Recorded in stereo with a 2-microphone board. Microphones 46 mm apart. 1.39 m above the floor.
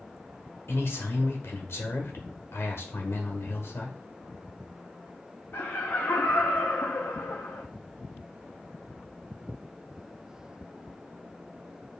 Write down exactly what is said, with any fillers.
Any sign we've been observed? I asked my men on the hillside.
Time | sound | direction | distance
0.7 | a man speaking | 65° left (ahead or behind) | 1.2 m
5.5 | laughter | 70° left (ahead or behind) | 0.6 m